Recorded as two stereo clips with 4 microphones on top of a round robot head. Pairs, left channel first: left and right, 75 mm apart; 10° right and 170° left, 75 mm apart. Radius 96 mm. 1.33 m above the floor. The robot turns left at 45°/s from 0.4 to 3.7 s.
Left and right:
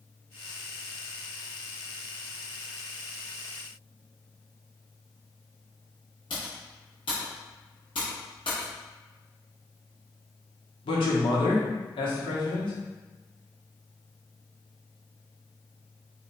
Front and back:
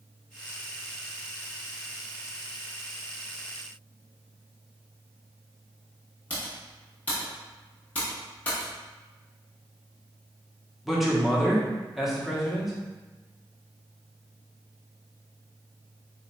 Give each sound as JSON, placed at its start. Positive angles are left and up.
{"t": 6.3, "sound": "typing on a keyboard", "azimuth_deg": 55, "distance_m": 1.0}
{"t": 10.8, "sound": "a man speaking", "azimuth_deg": 85, "distance_m": 0.9}